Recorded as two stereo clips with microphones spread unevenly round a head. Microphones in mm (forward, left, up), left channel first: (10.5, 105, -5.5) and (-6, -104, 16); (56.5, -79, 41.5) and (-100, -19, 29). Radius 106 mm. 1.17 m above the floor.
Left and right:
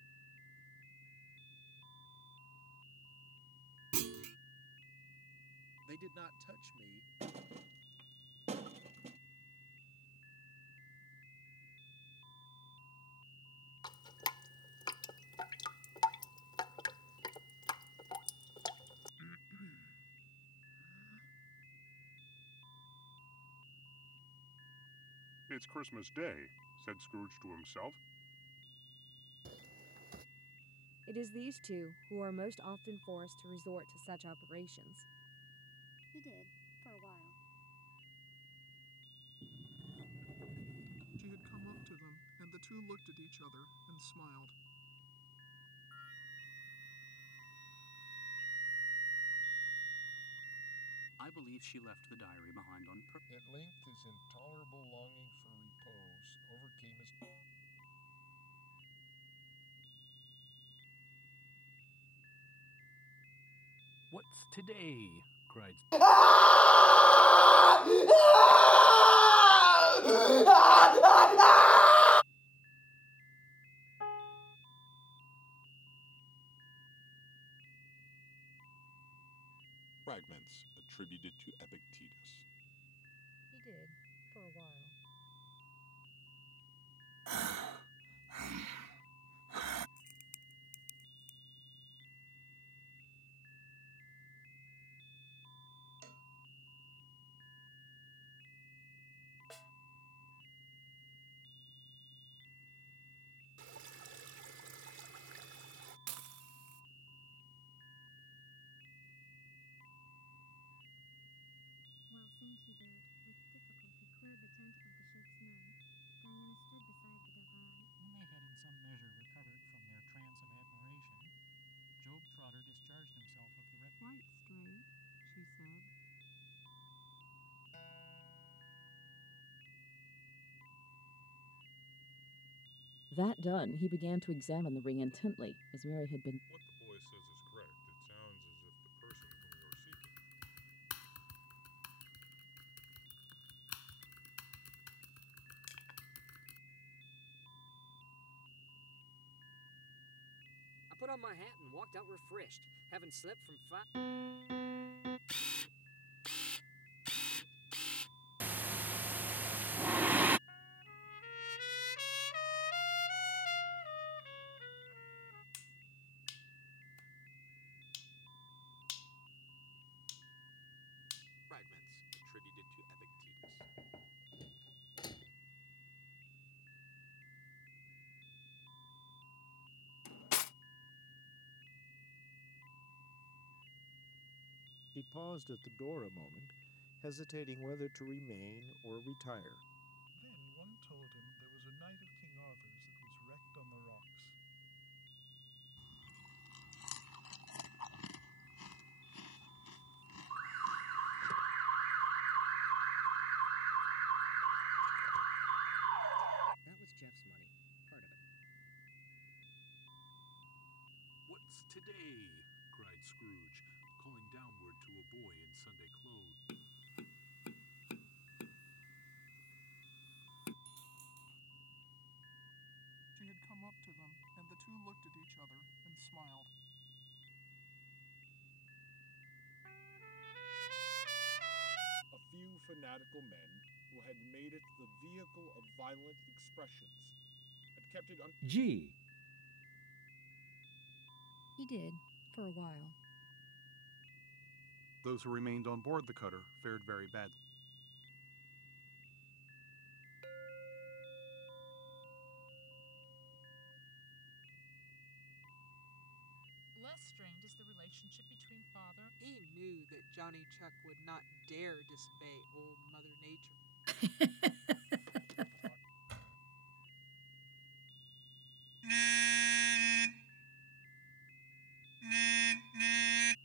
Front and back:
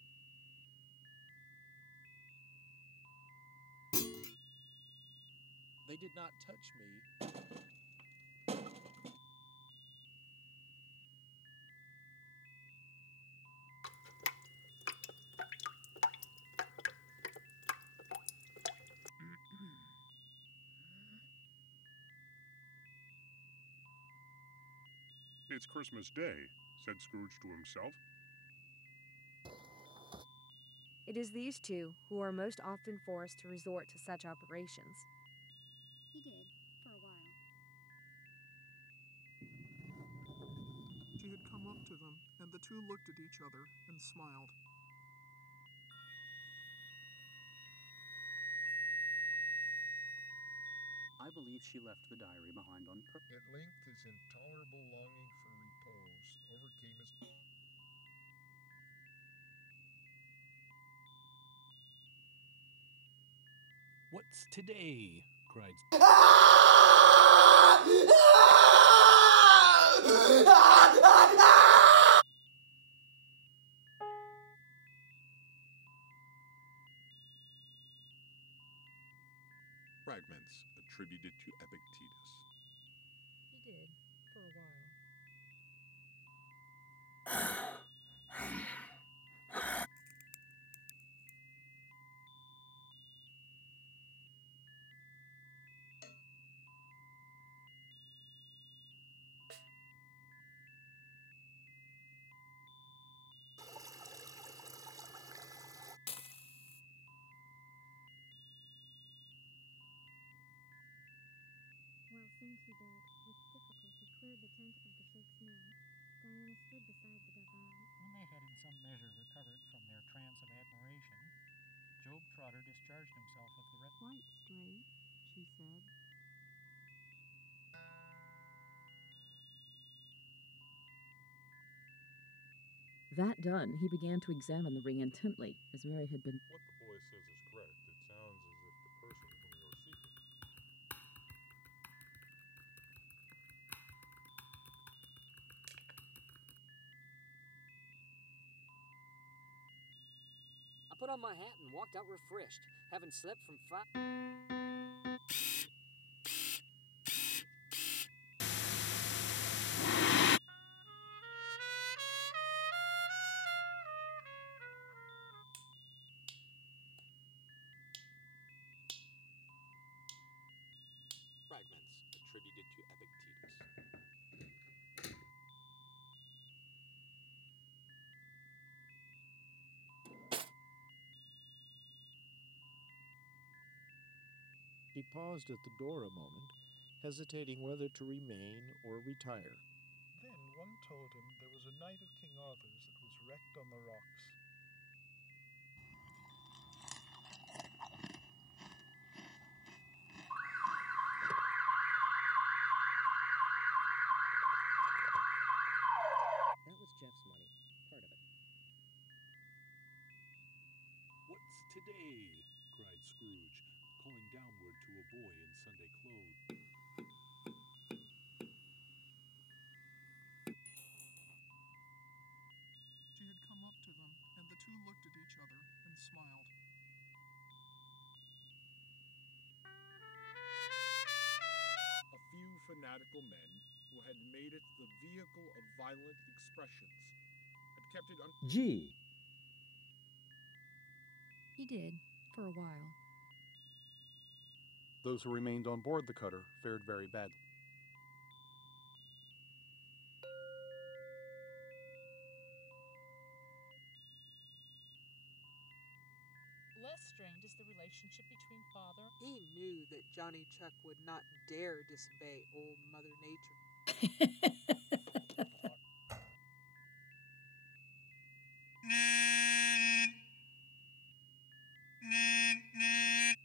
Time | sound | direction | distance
3.9 | a clunk | 90° right | ?
5.8 | a man speaking | 145° right | ?
7.2 | a thud | 150° right | ?
13.8 | dripping | 15° left | ?
19.2 | breathing | 105° left | ?
25.5 | a man speaking | straight behind | ?
29.4 | footsteps | 140° right | ?
31.1 | a woman speaking | 120° right | ?
36.1 | a woman speaking | 5° left | ?
39.4 | a sliding door | 150° right | ?
41.2 | a woman speaking | 125° right | ?
45.9 | a flute | 95° right | ?
51.2 | a man speaking | 85° left | ?
53.3 | a man speaking | 20° left | ?
57.2 | a snare drum | 165° left | ?
64.1 | a man speaking | 160° left | ?
65.9 | a scream | 170° left | ?
74.0 | a piano | 60° left | ?
80.1 | a man speaking | 25° left | ?
83.5 | a woman speaking | 175° left | ?
87.3 | a gasp | 100° right | ?
90.0 | a crack | 30° left | ?
96.0 | a cowbell | 45° right | ?
99.5 | a snare drum | straight behind | ?
103.6 | dripping | 130° right | ?
106.1 | dishes clattering | 80° right | ?
112.1 | a woman speaking | 80° left | ?
118.0 | a man speaking | 100° right | ?
124.0 | a woman speaking | 70° left | ?
127.7 | a guitar | 145° left | ?
133.1 | a woman speaking | 20° left | ?
136.5 | a man speaking | 50° left | ?
139.1 | typing on a keyboard | 60° left | ?
145.7 | crushing | 115° left | ?
150.9 | a man speaking | 140° right | ?
153.9 | a piano | 40° right | ?
155.3 | a camera shutter | 5° left | ?
158.4 | breathing | 10° right | ?
160.5 | a trumpet | 140° left | ?
165.5 | a finger snap | 95° left | ?
171.5 | a man speaking | 75° right | ?
173.4 | knocking | 15° left | ?
180.1 | cutlery clinking | 90° left | ?
184.9 | a man speaking | 140° left | ?
190.1 | a man speaking | 105° right | ?
195.8 | chewing | 70° left | ?
200.3 | an alarm | 115° right | ?
206.7 | a man speaking | 95° left | ?
211.3 | a man speaking | 105° left | ?
216.5 | tapping | 65° left | ?
220.7 | a dropped coin | 100° right | ?
223.2 | a woman speaking | 15° right | ?
229.7 | a trumpet | 40° right | ?
232.1 | a man speaking | 35° right | ?
238.4 | a man speaking | 90° right | ?
241.6 | a woman speaking | 135° left | ?
245.0 | a man speaking | 85° right | ?
250.2 | a clink | 135° right | ?
256.8 | a woman speaking | 70° right | ?
259.2 | a woman speaking | 90° right | ?
263.9 | a giggle | 75° right | ?
266.1 | a door slam | 130° right | ?
268.8 | a car horn | 60° right | ?